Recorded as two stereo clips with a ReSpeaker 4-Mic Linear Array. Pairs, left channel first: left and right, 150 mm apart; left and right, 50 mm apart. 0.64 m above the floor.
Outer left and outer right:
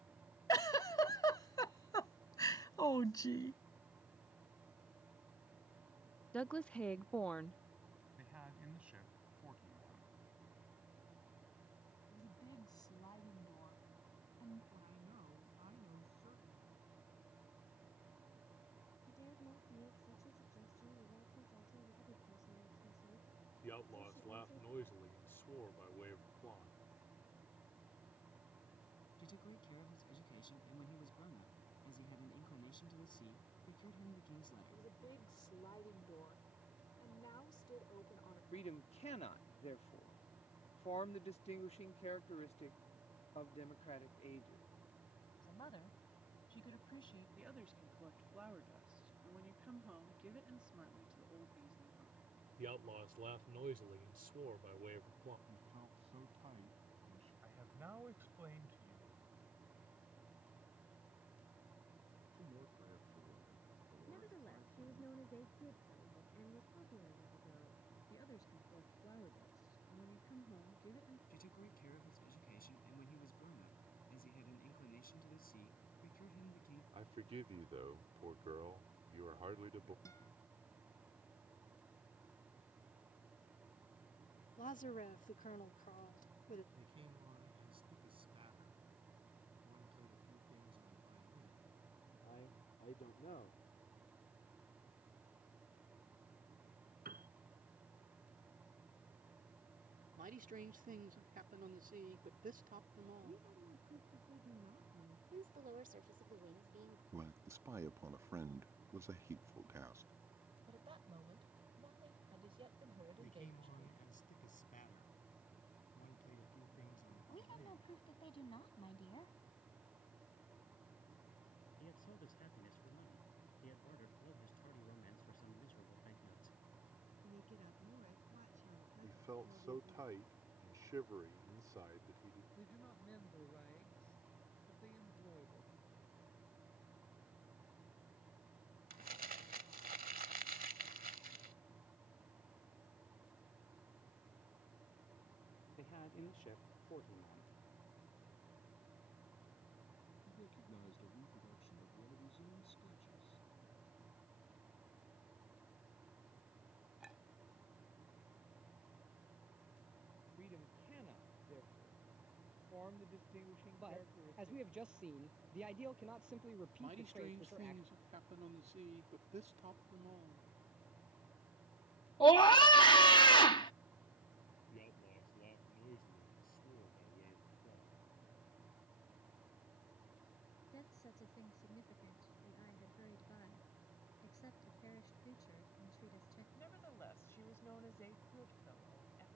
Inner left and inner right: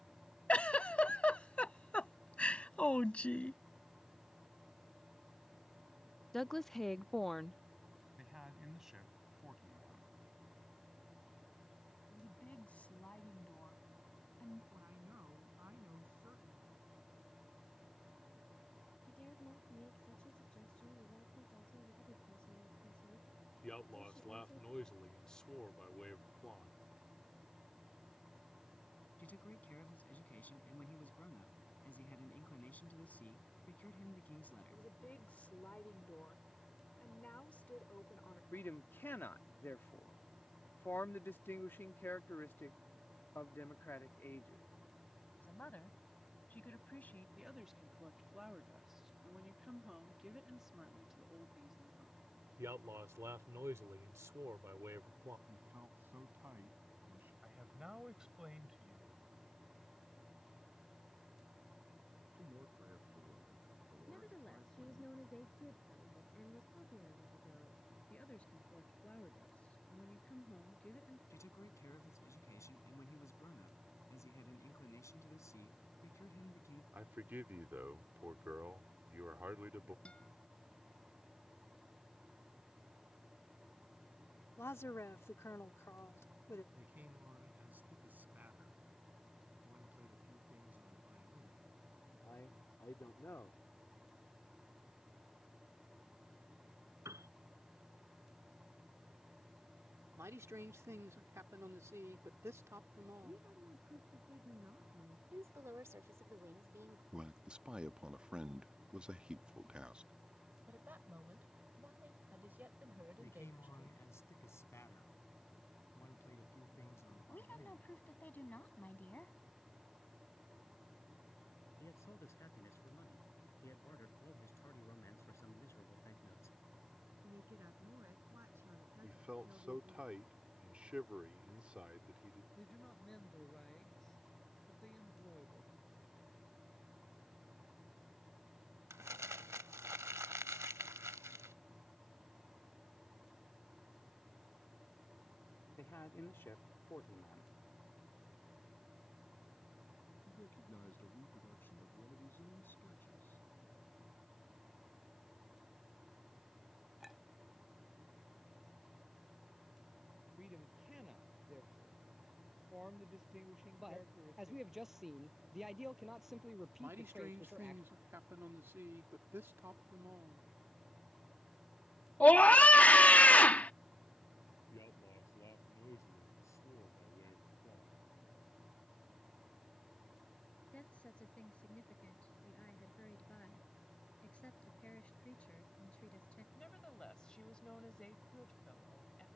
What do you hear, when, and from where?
0.5 s a giggle: 25° left (ahead or behind)
6.3 s a woman speaking: 10° left (ahead or behind)
8.2 s a man speaking: 10° right (ahead or behind)
12.1 s a woman speaking: 25° left (ahead or behind)
14.7 s a woman speaking: 45° right (ahead or behind)
19.0 s a woman speaking: 20° left (ahead or behind)
23.6 s a man speaking: 15° left (ahead or behind)
29.2 s a man speaking: 30° left (ahead or behind)
34.7 s a woman speaking: 30° left (ahead or behind)
38.5 s a man speaking: 45° left (ahead or behind)
45.4 s a woman speaking: 35° left (ahead or behind)
47.4 s a woman speaking: 10° right (ahead or behind)
52.6 s a man speaking: 65° right (ahead or behind)
55.5 s a man speaking: 45° right (ahead or behind)
57.4 s a man speaking: 15° right (ahead or behind)
62.3 s a man speaking: 30° right (ahead or behind)
64.1 s a woman speaking: 10° left (ahead or behind)
68.1 s a woman speaking: 25° left (ahead or behind)
71.3 s a man speaking: 85° left
76.9 s a man speaking: 40° right (ahead or behind)
80.0 s a guitar: 20° left (ahead or behind)
84.6 s a woman speaking: 60° left (ahead or behind)
86.7 s a man speaking: 35° right (ahead or behind)
92.2 s a man speaking: 60° left (ahead or behind)
97.0 s a piano: 80° right
100.2 s a man speaking: 65° right (ahead or behind)
103.2 s a woman speaking: 50° right (ahead or behind)
105.3 s a woman speaking: 65° right (ahead or behind)
107.1 s a man speaking: 20° right (ahead or behind)
110.7 s a woman speaking: 35° right (ahead or behind)
113.2 s a man speaking: 60° left (ahead or behind)
117.3 s a woman speaking: 35° left (ahead or behind)
121.8 s a man speaking: 65° left (ahead or behind)
127.2 s a woman speaking: 55° right (ahead or behind)
129.0 s a man speaking: 25° right (ahead or behind)
132.6 s a man speaking: 10° left (ahead or behind)
138.9 s crumpling: 75° right (ahead or behind)
145.8 s a man speaking: 55° left (ahead or behind)
150.3 s a man speaking: 45° left (ahead or behind)
157.0 s a clink: 5° right (ahead or behind)
160.4 s a man speaking: 10° right (ahead or behind)
163.8 s a man speaking: 5° right (ahead or behind)
166.8 s a man speaking: 50° right (ahead or behind)
172.2 s a scream: 30° left (ahead or behind)
174.7 s a man speaking: 75° left (ahead or behind)
180.7 s a woman speaking: 25° left (ahead or behind)
186.6 s a woman speaking: 15° left (ahead or behind)